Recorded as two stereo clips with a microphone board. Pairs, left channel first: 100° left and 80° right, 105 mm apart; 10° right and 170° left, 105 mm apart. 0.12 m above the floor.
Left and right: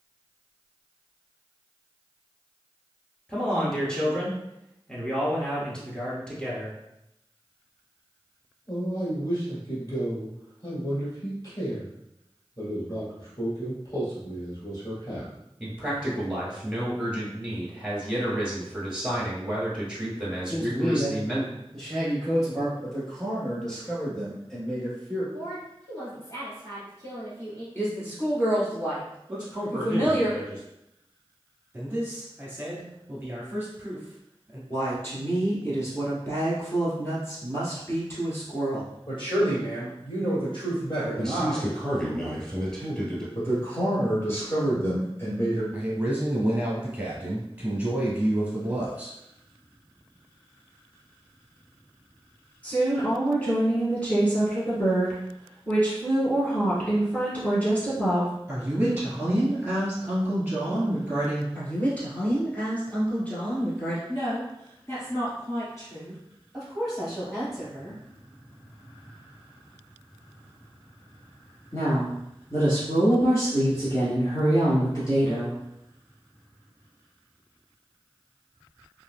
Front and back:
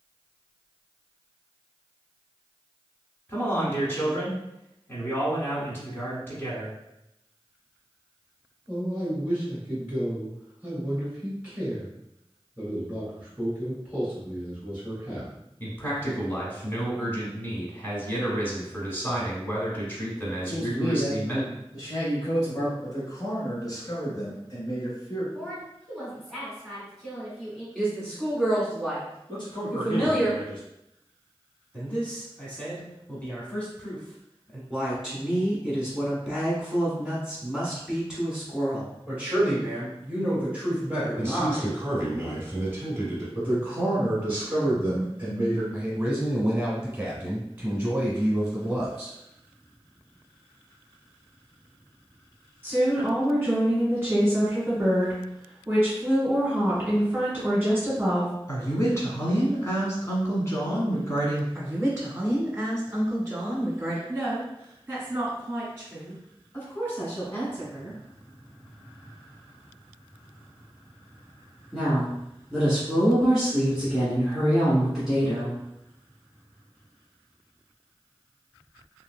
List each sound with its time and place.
3.3 s a man speaking: 30° left, 1.1 m
8.7 s a man speaking: 95° left, 1.9 m
15.6 s a man speaking: 20° right, 1.1 m
20.4 s a man speaking: 20° left, 1.4 m
22.8 s a man speaking: 15° left, 1.6 m
25.3 s a woman speaking: 80° left, 1.7 m
27.8 s a woman speaking: 65° left, 1.6 m
29.3 s a man speaking: 5° right, 1.8 m
31.7 s a man speaking: 70° right, 1.1 m
34.7 s a woman speaking: 90° left, 1.4 m
39.1 s a man speaking: 100° left, 1.7 m
41.2 s a man speaking: 170° left, 1.1 m
43.4 s a man speaking: 120° left, 1.2 m
45.7 s a man speaking: 135° right, 1.2 m
52.6 s a woman speaking: 150° left, 1.7 m
58.5 s a woman speaking: 35° right, 1.4 m
61.5 s a woman speaking: 155° left, 1.4 m
64.1 s a woman speaking: 120° left, 1.9 m
66.5 s a woman speaking: 10° left, 1.7 m
71.7 s a woman speaking: 90° left, 1.2 m